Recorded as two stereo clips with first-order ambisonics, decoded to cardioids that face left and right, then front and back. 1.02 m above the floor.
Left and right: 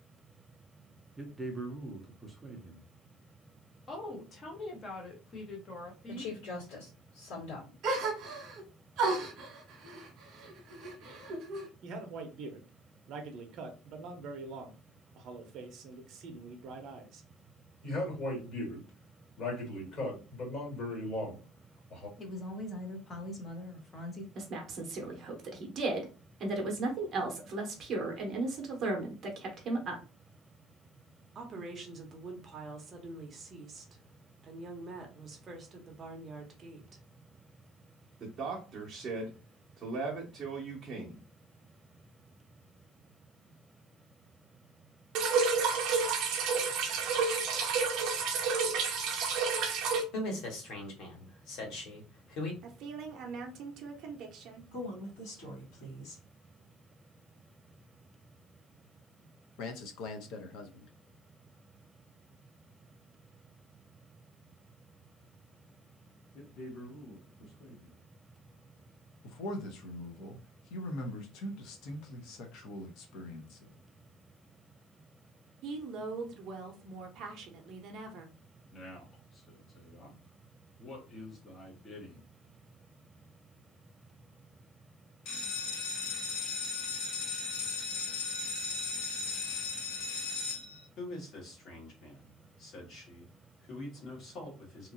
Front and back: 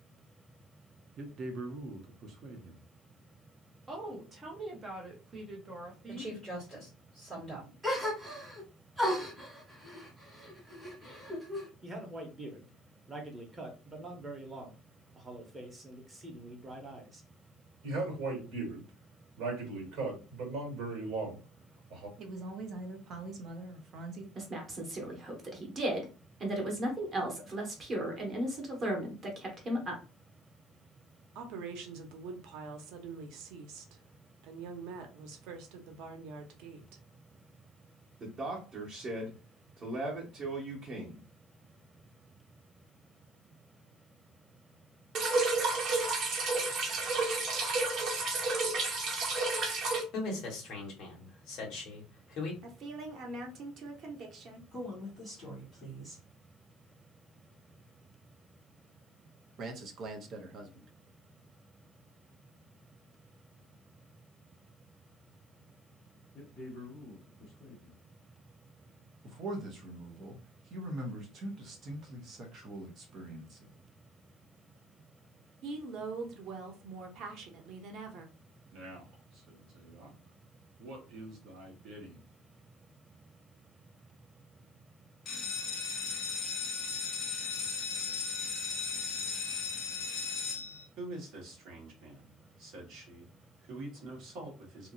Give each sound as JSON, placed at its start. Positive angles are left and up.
{"t": 1.2, "sound": "a man speaking", "azimuth_deg": -165, "distance_m": 0.6}
{"t": 3.9, "sound": "a woman speaking", "azimuth_deg": 130, "distance_m": 0.6}
{"t": 6.1, "sound": "a woman speaking", "azimuth_deg": 105, "distance_m": 1.9}
{"t": 7.8, "sound": "a gasp", "azimuth_deg": -95, "distance_m": 1.1}
{"t": 11.8, "sound": "a man speaking", "azimuth_deg": -115, "distance_m": 0.7}
{"t": 17.8, "sound": "a man speaking", "azimuth_deg": 140, "distance_m": 1.9}
{"t": 22.2, "sound": "a woman speaking", "azimuth_deg": 150, "distance_m": 0.5}
{"t": 24.4, "sound": "a woman speaking", "azimuth_deg": -130, "distance_m": 0.8}
{"t": 31.4, "sound": "a woman speaking", "azimuth_deg": -155, "distance_m": 0.7}
{"t": 38.2, "sound": "a man speaking", "azimuth_deg": -150, "distance_m": 0.9}
{"t": 45.1, "sound": "dripping", "azimuth_deg": -125, "distance_m": 0.6}
{"t": 50.1, "sound": "a man speaking", "azimuth_deg": 50, "distance_m": 1.2}
{"t": 52.6, "sound": "a woman speaking", "azimuth_deg": -135, "distance_m": 0.7}
{"t": 54.7, "sound": "a woman speaking", "azimuth_deg": 95, "distance_m": 2.0}
{"t": 59.6, "sound": "a man speaking", "azimuth_deg": 125, "distance_m": 0.6}
{"t": 66.3, "sound": "a man speaking", "azimuth_deg": 70, "distance_m": 1.0}
{"t": 69.2, "sound": "a man speaking", "azimuth_deg": 125, "distance_m": 0.7}
{"t": 75.6, "sound": "a woman speaking", "azimuth_deg": -135, "distance_m": 0.7}
{"t": 78.7, "sound": "a man speaking", "azimuth_deg": 155, "distance_m": 0.8}
{"t": 85.2, "sound": "a bell", "azimuth_deg": 60, "distance_m": 0.9}
{"t": 91.0, "sound": "a man speaking", "azimuth_deg": 140, "distance_m": 1.4}